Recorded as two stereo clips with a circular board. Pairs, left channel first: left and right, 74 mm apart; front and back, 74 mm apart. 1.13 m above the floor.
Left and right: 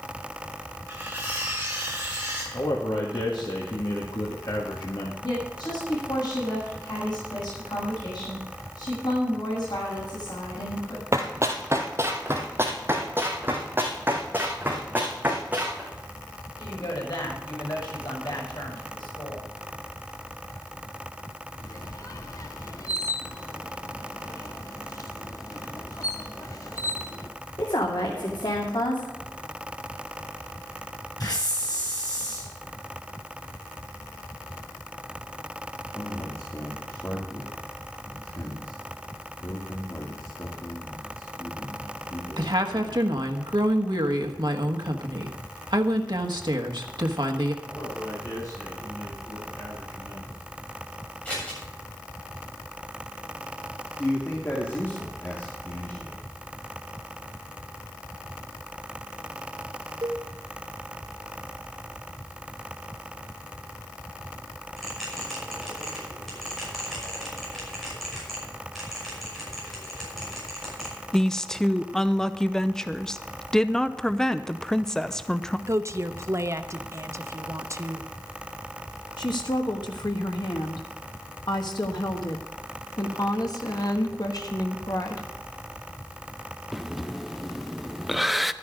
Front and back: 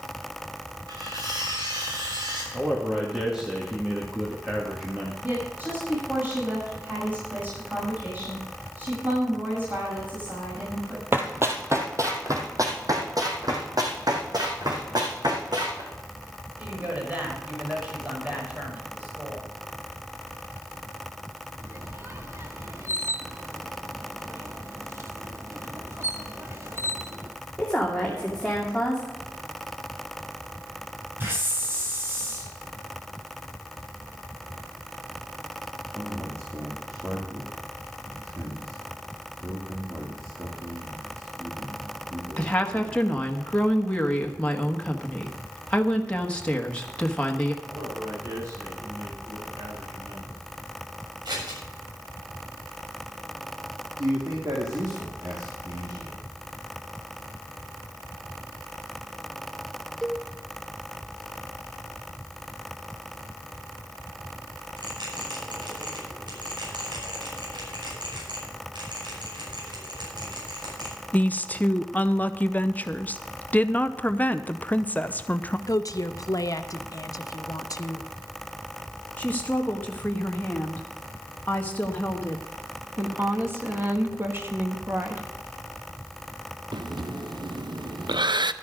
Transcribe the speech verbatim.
However, I dare say he made a good average month. Yet, just before she left Hattie's place for convocation, she flung Nora's violets aside and put She can go to that, even though she's on bad terms with the school. It's all right, said Santa Claus. At half after nine, growing weary of my own company, I went downstairs to find the... Do you think that is useful? asked the angel. These two unlucky ventures did not prevent the princess from trying. Go to your play-acting aunt if you want to. She struggled to free her hand. I still held it, an honest and unquestioning pride.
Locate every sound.
0.9 s cutlery clinking: 165° right, 6.5 m
2.5 s a man speaking: 100° left, 2 m
5.2 s a woman speaking: 115° left, 6 m
11.1 s running footsteps: 125° right, 1.8 m; by 15.8 s 160° right, 4.5 m
16.6 s a woman speaking: 115° left, 6 m
21.6 s a squeak: 130° left, 1.4 m
27.6 s a woman speaking: 80° left, 2.5 m
31.2 s a hiss: 120° left, 7.5 m
36.0 s a man speaking: 135° left, 2.5 m
42.4 s a woman speaking: 75° right, 1.4 m
47.6 s a man speaking: 130° left, 7.5 m
51.2 s scissors: 165° left, 7.5 m
54.0 s a man speaking: 150° left, 2.5 m
60.0 s a cowbell: 80° right, 1.1 m
64.8 s a bell: straight behind, 6 m
71.1 s a woman speaking: 20° left, 0.6 m
75.7 s a woman speaking: 40° right, 0.8 m
79.2 s a woman speaking: 70° left, 1.1 m
83.0 s a woman speaking: 125° left, 1.7 m
86.7 s breathing: straight behind, 0.5 m